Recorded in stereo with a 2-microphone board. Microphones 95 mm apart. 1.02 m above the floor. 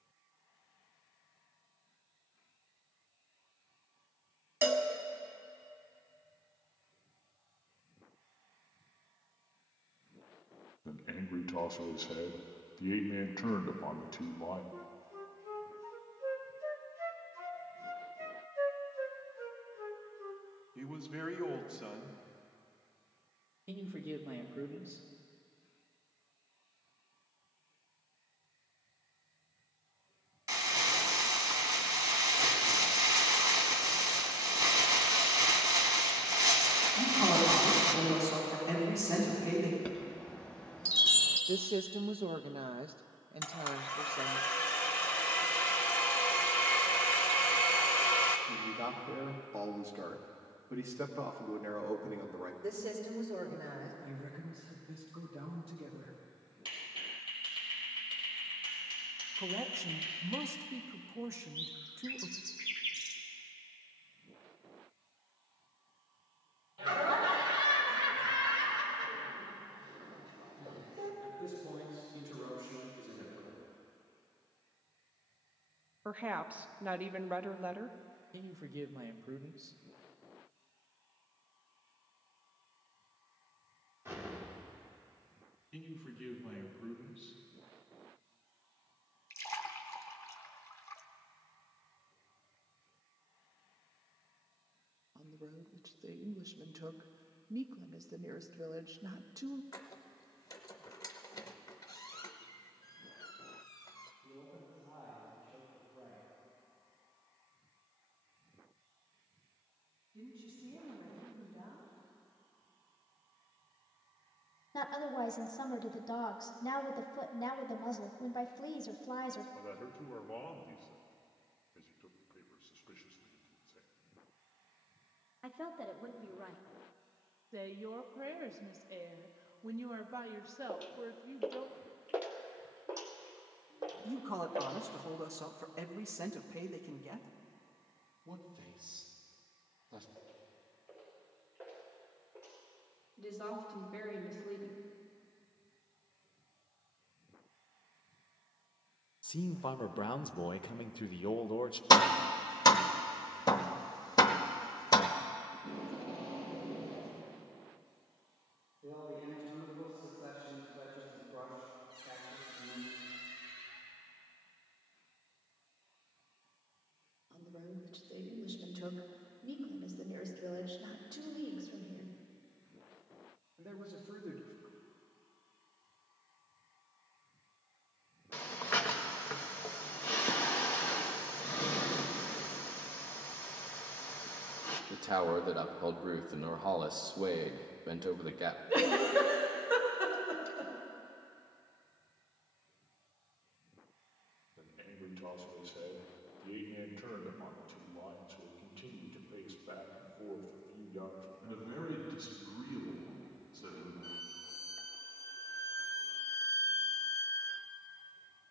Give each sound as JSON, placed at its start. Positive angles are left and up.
{"t": 4.6, "sound": "a cowbell", "side_deg": -25, "distance_m": 1.4}
{"t": 10.8, "sound": "a man speaking", "side_deg": 45, "distance_m": 0.9}
{"t": 14.7, "sound": "a flute", "side_deg": -30, "distance_m": 1.1}
{"t": 20.8, "sound": "a man speaking", "side_deg": -10, "distance_m": 1.3}
{"t": 23.7, "sound": "a man speaking", "side_deg": -25, "distance_m": 1.6}
{"t": 30.5, "sound": "crumpling", "side_deg": -35, "distance_m": 1.5}
{"t": 36.9, "sound": "a man speaking", "side_deg": -40, "distance_m": 6.0}
{"t": 39.9, "sound": "a chime", "side_deg": 10, "distance_m": 1.4}
{"t": 41.5, "sound": "a woman speaking", "side_deg": -80, "distance_m": 0.6}
{"t": 43.4, "sound": "a blender", "side_deg": 25, "distance_m": 1.1}
{"t": 48.5, "sound": "a man speaking", "side_deg": -30, "distance_m": 1.6}
{"t": 52.6, "sound": "a woman speaking", "side_deg": -40, "distance_m": 2.5}
{"t": 54.0, "sound": "a woman speaking", "side_deg": -75, "distance_m": 1.5}
{"t": 56.6, "sound": "a clap", "side_deg": -65, "distance_m": 4.0}
{"t": 59.4, "sound": "a man speaking", "side_deg": -30, "distance_m": 0.8}
{"t": 61.3, "sound": "a bird", "side_deg": -45, "distance_m": 1.6}
{"t": 66.8, "sound": "laughter", "side_deg": -55, "distance_m": 3.5}
{"t": 71.2, "sound": "a man speaking", "side_deg": -55, "distance_m": 4.0}
{"t": 76.0, "sound": "a woman speaking", "side_deg": -15, "distance_m": 0.6}
{"t": 78.3, "sound": "a man speaking", "side_deg": -35, "distance_m": 0.8}
{"t": 84.0, "sound": "an explosion", "side_deg": -25, "distance_m": 1.7}
{"t": 85.7, "sound": "a man speaking", "side_deg": -5, "distance_m": 3.0}
{"t": 89.3, "sound": "a splash", "side_deg": 30, "distance_m": 0.9}
{"t": 95.2, "sound": "a woman speaking", "side_deg": -35, "distance_m": 0.7}
{"t": 99.7, "sound": "a squeak", "side_deg": 40, "distance_m": 0.8}
{"t": 104.2, "sound": "a man speaking", "side_deg": -30, "distance_m": 6.5}
{"t": 110.1, "sound": "a woman speaking", "side_deg": -70, "distance_m": 7.0}
{"t": 114.7, "sound": "a woman speaking", "side_deg": 45, "distance_m": 0.8}
{"t": 119.5, "sound": "a man speaking", "side_deg": 20, "distance_m": 1.0}
{"t": 125.4, "sound": "a woman speaking", "side_deg": -15, "distance_m": 0.7}
{"t": 127.5, "sound": "a woman speaking", "side_deg": -35, "distance_m": 0.8}
{"t": 130.7, "sound": "footsteps", "side_deg": 15, "distance_m": 1.3}
{"t": 134.0, "sound": "a man speaking", "side_deg": -30, "distance_m": 0.8}
{"t": 138.2, "sound": "a man speaking", "side_deg": -55, "distance_m": 1.6}
{"t": 140.2, "sound": "footsteps", "side_deg": -20, "distance_m": 6.0}
{"t": 143.2, "sound": "a woman speaking", "side_deg": -5, "distance_m": 1.7}
{"t": 149.2, "sound": "a man speaking", "side_deg": 60, "distance_m": 0.5}
{"t": 151.9, "sound": "tapping", "side_deg": 45, "distance_m": 0.7}
{"t": 155.5, "sound": "tape being pulled", "side_deg": -85, "distance_m": 5.5}
{"t": 158.8, "sound": "a man speaking", "side_deg": -60, "distance_m": 5.0}
{"t": 161.9, "sound": "a squeak", "side_deg": -75, "distance_m": 4.0}
{"t": 167.3, "sound": "a woman speaking", "side_deg": -50, "distance_m": 3.0}
{"t": 173.6, "sound": "a man speaking", "side_deg": -45, "distance_m": 1.6}
{"t": 178.3, "sound": "breathing", "side_deg": 25, "distance_m": 1.1}
{"t": 184.9, "sound": "a man speaking", "side_deg": -50, "distance_m": 0.9}
{"t": 188.7, "sound": "a giggle", "side_deg": -25, "distance_m": 2.5}
{"t": 194.6, "sound": "a man speaking", "side_deg": -80, "distance_m": 3.0}
{"t": 201.4, "sound": "a man speaking", "side_deg": -55, "distance_m": 6.5}
{"t": 204.0, "sound": "a violin", "side_deg": 30, "distance_m": 0.6}